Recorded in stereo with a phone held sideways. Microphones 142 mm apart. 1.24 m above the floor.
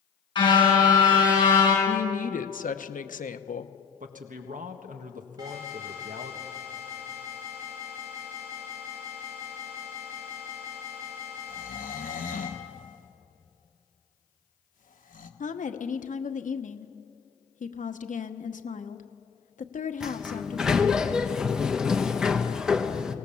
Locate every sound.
0.3 s a car horn: 35° left (ahead or behind), 6.5 m
1.9 s a woman speaking: 70° left (ahead or behind), 0.9 m
4.0 s a man speaking: 70° right (ahead or behind), 1.6 m
5.4 s an alarm: 30° right (ahead or behind), 9 m
11.5 s snoring: 70° left (ahead or behind), 1.3 m
15.4 s a woman speaking: 65° left (ahead or behind), 1.1 m
20.0 s a sliding door: 5° right (ahead or behind), 1.0 m